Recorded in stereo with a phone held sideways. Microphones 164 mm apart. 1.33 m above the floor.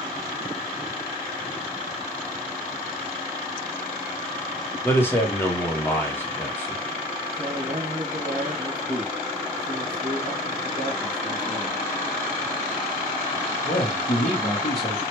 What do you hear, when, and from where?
4.8 s a man speaking: 15° left (ahead or behind), 1.1 m
7.3 s a man speaking: 60° right (ahead or behind), 1.8 m
13.6 s a man speaking: 50° left (ahead or behind), 1.0 m